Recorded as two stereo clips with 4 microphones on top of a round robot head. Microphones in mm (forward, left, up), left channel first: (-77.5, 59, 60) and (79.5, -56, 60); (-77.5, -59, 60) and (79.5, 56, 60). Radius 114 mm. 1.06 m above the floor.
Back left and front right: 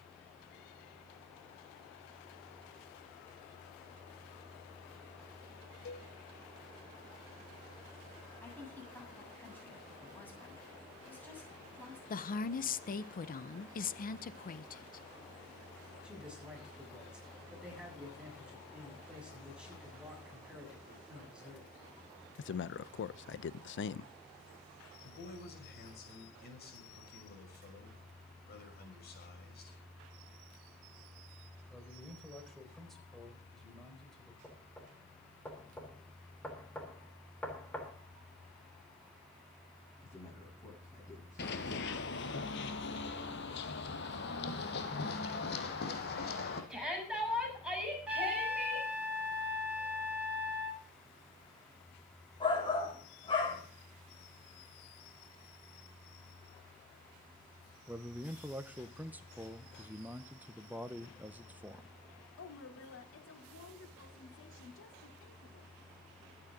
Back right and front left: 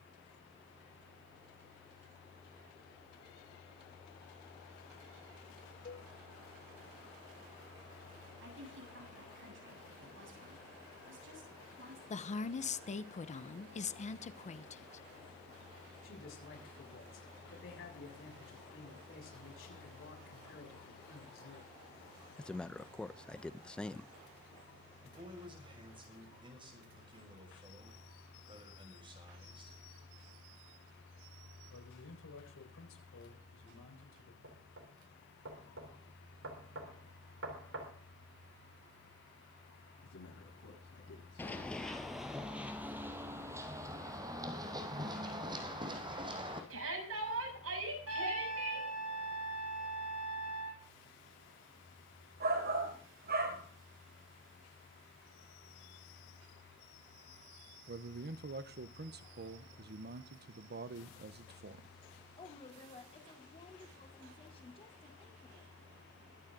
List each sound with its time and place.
5.8 s a cowbell: 170° left, 0.9 m
8.4 s a woman speaking: 60° left, 8 m
12.1 s a woman speaking: 170° left, 1.0 m
16.0 s a man speaking: 120° right, 7 m
22.4 s a man speaking: 130° left, 0.7 m
25.0 s a man speaking: 105° left, 6 m
31.7 s a man speaking: 130° right, 4 m
34.4 s knocking: 60° left, 3.5 m
40.0 s a man speaking: 145° right, 7.5 m
41.4 s running footsteps: 140° left, 1.3 m; by 46.6 s 105° left, 3.5 m
46.7 s a shout: 50° left, 7.5 m
48.1 s a trumpet: 45° left, 5.5 m
52.4 s a shout: 80° left, 6 m
57.9 s a man speaking: 45° left, 0.7 m
62.4 s a woman speaking: 155° left, 3 m